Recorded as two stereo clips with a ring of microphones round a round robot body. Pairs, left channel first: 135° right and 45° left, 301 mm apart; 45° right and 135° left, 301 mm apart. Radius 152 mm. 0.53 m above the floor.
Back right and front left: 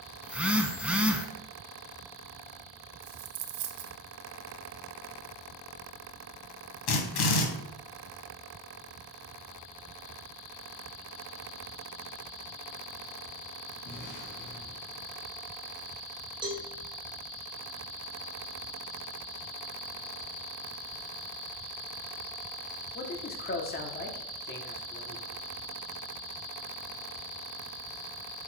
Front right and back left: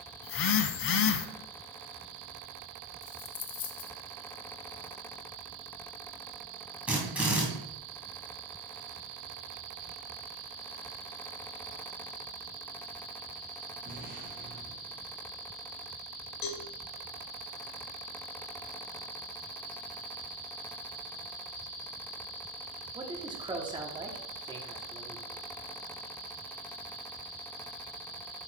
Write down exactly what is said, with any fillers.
What did this crow sound like? They have bloody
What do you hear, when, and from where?
0.2 s a phone buzzing: 40° right, 0.7 m
3.0 s a dropped coin: 5° left, 0.7 m
6.9 s a drill: 140° right, 2 m
13.8 s an explosion: 160° right, 3.5 m
16.4 s a cowbell: 30° right, 1.4 m
22.9 s a man speaking: 160° right, 1.2 m